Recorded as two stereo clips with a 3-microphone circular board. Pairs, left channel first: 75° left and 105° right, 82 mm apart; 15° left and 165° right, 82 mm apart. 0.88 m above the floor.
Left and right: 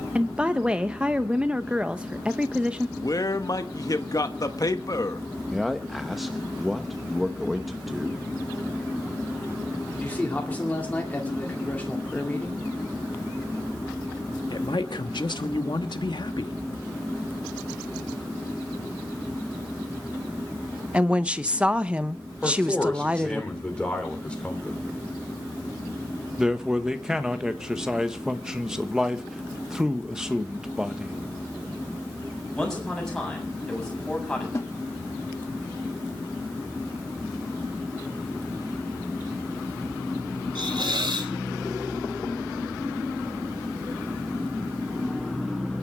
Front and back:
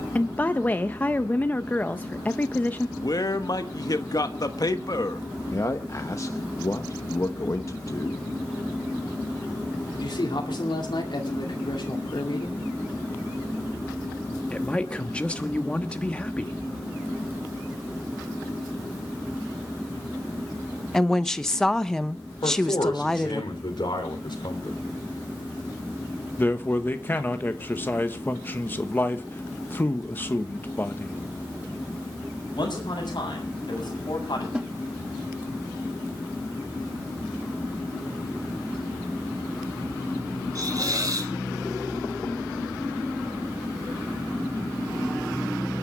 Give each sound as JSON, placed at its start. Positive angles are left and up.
{"t": 0.1, "sound": "a woman speaking", "azimuth_deg": -35, "distance_m": 0.7}
{"t": 3.0, "sound": "a man speaking", "azimuth_deg": 40, "distance_m": 1.1}
{"t": 5.5, "sound": "a man speaking", "azimuth_deg": -15, "distance_m": 0.9}
{"t": 9.9, "sound": "a man speaking", "azimuth_deg": 5, "distance_m": 2.0}
{"t": 14.5, "sound": "a man speaking", "azimuth_deg": 90, "distance_m": 1.1}
{"t": 20.9, "sound": "a woman speaking", "azimuth_deg": -55, "distance_m": 0.6}
{"t": 22.4, "sound": "a man speaking", "azimuth_deg": 0, "distance_m": 3.0}
{"t": 26.4, "sound": "a man speaking", "azimuth_deg": -30, "distance_m": 1.2}
{"t": 32.5, "sound": "a man speaking", "azimuth_deg": -10, "distance_m": 7.5}
{"t": 34.5, "sound": "a snare drum", "azimuth_deg": 120, "distance_m": 1.0}
{"t": 40.5, "sound": "a hiss", "azimuth_deg": -125, "distance_m": 2.0}